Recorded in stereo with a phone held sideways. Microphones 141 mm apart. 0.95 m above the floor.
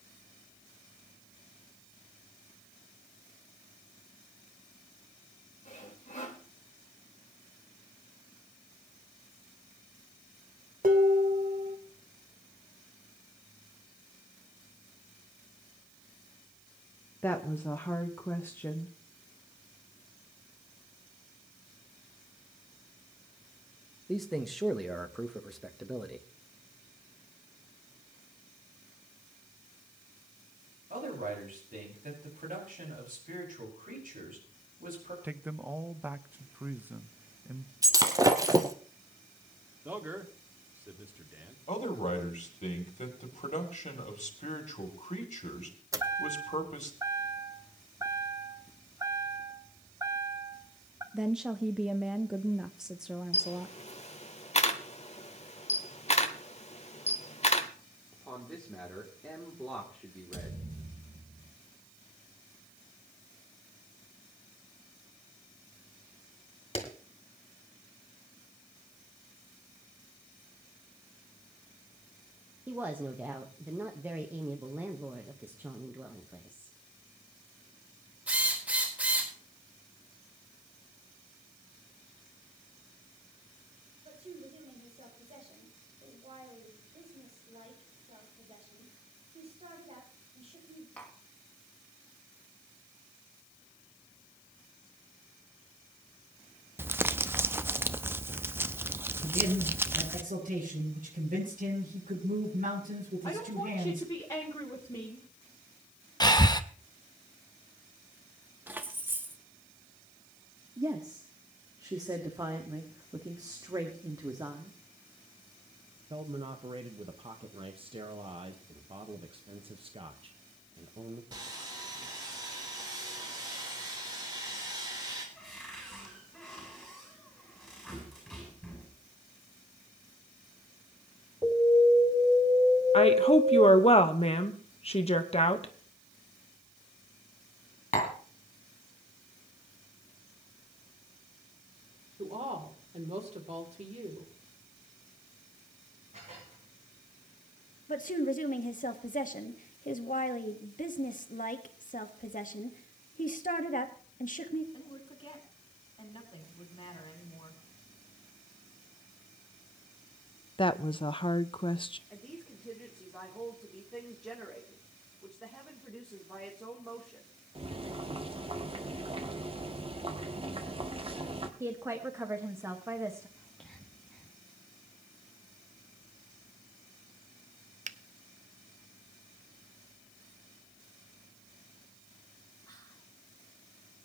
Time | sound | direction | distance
5.7 | sawing | 55° left (ahead or behind) | 2 m
10.8 | dishes clattering | 75° right (ahead or behind) | 1.5 m
17.2 | a woman speaking | 15° left (ahead or behind) | 0.9 m
24.1 | a man speaking | centre (ahead or behind) | 0.9 m
30.9 | a man speaking | 85° right | 5.5 m
35.2 | a man speaking | 10° right (ahead or behind) | 0.7 m
37.8 | breaking glass | 25° right (ahead or behind) | 1.0 m
39.9 | a man speaking | 15° right (ahead or behind) | 1.7 m
41.7 | a man speaking | 55° left (ahead or behind) | 2.5 m
45.9 | a chime | 25° right (ahead or behind) | 1.0 m
51.1 | a woman speaking | 5° right (ahead or behind) | 0.6 m
53.3 | a camera shutter | 50° left (ahead or behind) | 1.0 m
58.1 | a man speaking | 5° left (ahead or behind) | 2.5 m
60.3 | a thud | 80° right | 7 m
66.8 | a clap | 45° left (ahead or behind) | 2.5 m
72.7 | a woman speaking | 15° right (ahead or behind) | 1.0 m
78.3 | a drill | 10° right (ahead or behind) | 4 m
84.0 | a woman speaking | 45° right (ahead or behind) | 7.5 m
91.0 | tapping | 10° left (ahead or behind) | 3 m
96.8 | crumpling | 15° right (ahead or behind) | 0.5 m
99.2 | a man speaking | 75° right (ahead or behind) | 7.5 m
103.2 | a woman speaking | 25° left (ahead or behind) | 3 m
106.2 | breathing | 30° left (ahead or behind) | 0.7 m
108.7 | keys jangling | 15° right (ahead or behind) | 1.1 m
110.8 | a woman speaking | 25° right (ahead or behind) | 1.5 m
116.1 | a man speaking | 40° right (ahead or behind) | 1.1 m
121.3 | sawing | 30° right (ahead or behind) | 3.5 m
125.3 | a cupboard door | centre (ahead or behind) | 8.5 m
131.4 | an alarm | 25° right (ahead or behind) | 5.5 m
132.9 | a woman speaking | 45° left (ahead or behind) | 1.0 m
137.9 | tapping | 60° left (ahead or behind) | 2.5 m
142.2 | a woman speaking | 50° right (ahead or behind) | 2.5 m
146.1 | dishes clattering | 55° right (ahead or behind) | 10 m
147.9 | a woman speaking | 70° left (ahead or behind) | 1.4 m
154.7 | a woman speaking | 35° left (ahead or behind) | 4 m
160.6 | a woman speaking | 40° left (ahead or behind) | 0.5 m
162.1 | a woman speaking | centre (ahead or behind) | 3 m
167.6 | boiling | 40° right (ahead or behind) | 1.2 m
171.6 | a woman speaking | 20° right (ahead or behind) | 1.3 m
173.4 | whispering | 5° left (ahead or behind) | 1.2 m
177.9 | a finger snap | 60° right (ahead or behind) | 0.6 m
182.7 | whispering | 25° left (ahead or behind) | 2.5 m